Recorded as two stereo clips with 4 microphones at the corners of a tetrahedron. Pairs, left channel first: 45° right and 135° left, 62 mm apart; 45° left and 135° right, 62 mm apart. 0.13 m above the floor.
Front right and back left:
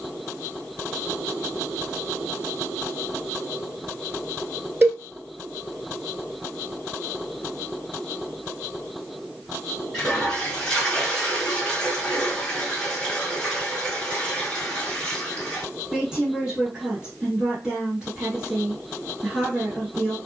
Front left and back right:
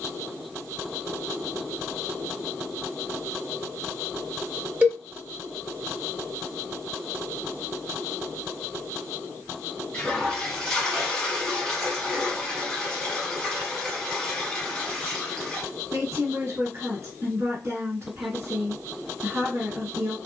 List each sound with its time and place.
4.8 s a cowbell: 175° left, 1.9 m
9.9 s a toilet flushing: 5° right, 1.4 m
15.9 s a woman speaking: 150° right, 1.4 m